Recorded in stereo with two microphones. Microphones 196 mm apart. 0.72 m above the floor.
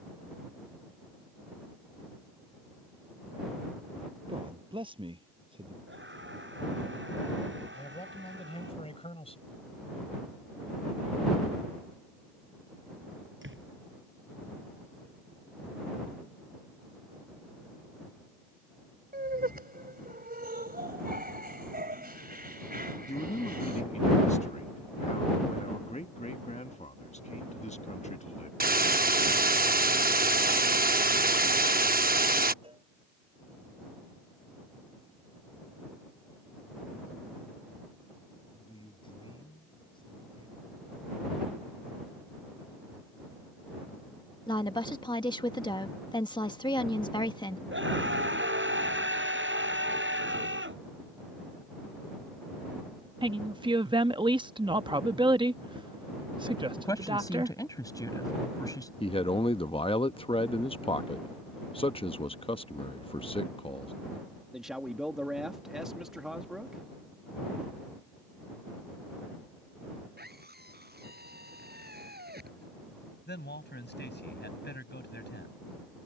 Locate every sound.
4.3 s a man speaking: 25° right (ahead or behind)
5.9 s a scream: 75° right (ahead or behind)
7.7 s a man speaking: 30° left (ahead or behind)
13.4 s a door slam: 80° right
19.1 s laughter: 50° right (ahead or behind)
23.1 s a man speaking: 35° left (ahead or behind)
28.6 s a hiss: 50° right (ahead or behind)
32.6 s a cowbell: 30° right (ahead or behind)
38.5 s a man speaking: 25° left (ahead or behind)
44.5 s a woman speaking: 25° left (ahead or behind)
47.7 s a scream: 75° right (ahead or behind)
53.2 s a woman speaking: 25° right (ahead or behind)
56.8 s a woman speaking: 20° left (ahead or behind)
59.0 s a man speaking: 30° left (ahead or behind)
64.5 s a man speaking: centre (ahead or behind)
70.2 s a scream: 55° right (ahead or behind)
73.3 s a man speaking: 60° left (ahead or behind)